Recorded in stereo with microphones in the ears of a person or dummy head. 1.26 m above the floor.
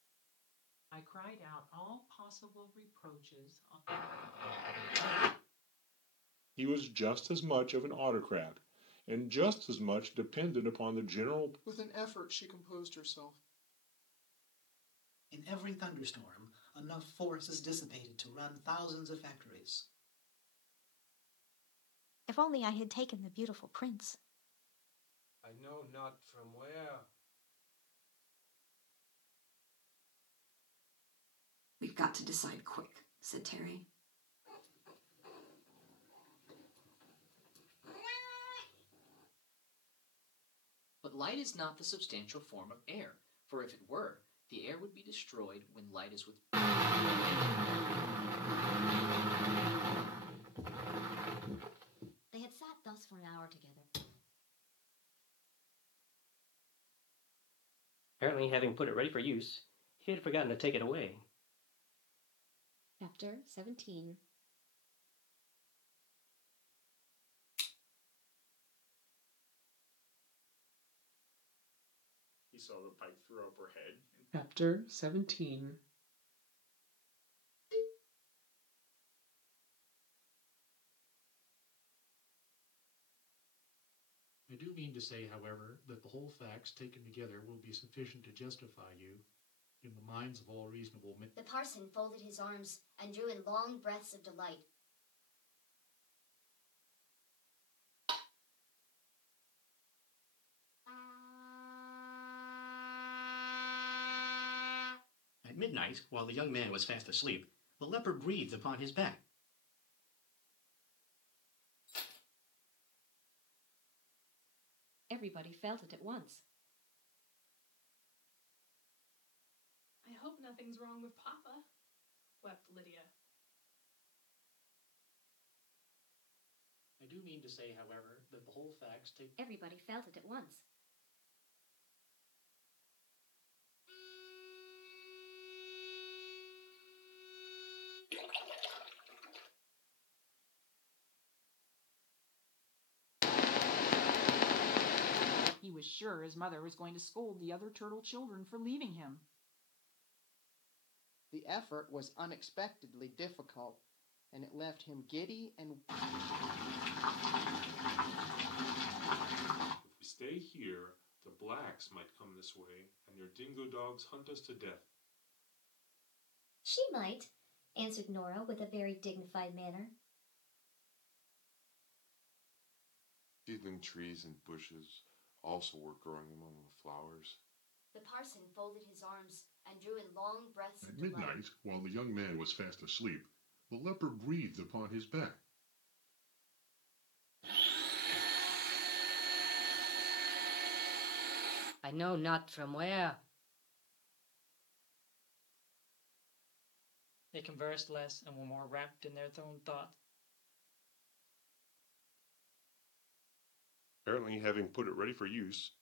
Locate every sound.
0.9 s a woman speaking: 50° left (ahead or behind), 1.4 m; by 3.8 s 70° left (ahead or behind), 3 m
3.9 s a zipper: 80° left, 5 m
6.6 s a man speaking: 35° right (ahead or behind), 0.9 m
11.7 s a woman speaking: 35° left (ahead or behind), 1.9 m
15.3 s a man speaking: 40° left (ahead or behind), 3.5 m
22.3 s a woman speaking: 65° left (ahead or behind), 0.5 m
25.4 s a man speaking: 60° left (ahead or behind), 5 m
31.8 s a woman speaking: 75° right (ahead or behind), 0.9 m
34.5 s a cat meowing: 85° left, 5 m
41.0 s a man speaking: 55° left (ahead or behind), 2 m
46.5 s a drill: 15° right (ahead or behind), 1.4 m
52.3 s a woman speaking: 50° left (ahead or behind), 1.8 m
53.9 s a thud: 60° left (ahead or behind), 5.5 m
58.2 s a man speaking: 35° left (ahead or behind), 0.7 m
63.0 s a woman speaking: 40° right (ahead or behind), 0.6 m
67.6 s scissors: 60° left (ahead or behind), 1.8 m
72.5 s a man speaking: 75° left (ahead or behind), 3 m
74.3 s a woman speaking: 55° right (ahead or behind), 0.7 m
77.7 s a cowbell: 75° left (ahead or behind), 4 m
84.5 s a man speaking: 50° left (ahead or behind), 4.5 m
91.4 s a woman speaking: 65° left (ahead or behind), 5 m
98.1 s tapping: 25° right (ahead or behind), 1.3 m
100.9 s a trumpet: 75° left (ahead or behind), 6.5 m
105.4 s a man speaking: 75° left (ahead or behind), 1.8 m
111.9 s keys jangling: 50° left (ahead or behind), 3 m
115.1 s a woman speaking: 40° right (ahead or behind), 1.0 m
120.0 s a woman speaking: 60° left (ahead or behind), 6 m
127.0 s a man speaking: 70° left (ahead or behind), 7 m
129.4 s a woman speaking: 45° right (ahead or behind), 0.8 m
133.9 s a violin: 60° left (ahead or behind), 6.5 m
138.1 s a splash: 35° left (ahead or behind), 2 m
143.2 s a pop: 40° left (ahead or behind), 0.6 m
145.6 s a woman speaking: 10° right (ahead or behind), 0.5 m
151.3 s a woman speaking: 25° left (ahead or behind), 0.6 m
155.9 s boiling: 75° left (ahead or behind), 2 m
159.8 s a man speaking: 40° left (ahead or behind), 3.5 m
166.7 s a woman speaking: 55° left (ahead or behind), 2.5 m
173.5 s a man speaking: 40° left (ahead or behind), 0.9 m
177.9 s a woman speaking: 60° left (ahead or behind), 2.5 m
180.8 s a man speaking: 70° right (ahead or behind), 0.6 m
187.4 s a blender: 45° right (ahead or behind), 0.6 m
191.8 s a man speaking: centre (ahead or behind), 0.8 m
197.3 s a man speaking: 45° left (ahead or behind), 1.1 m
204.1 s a man speaking: 50° left (ahead or behind), 0.7 m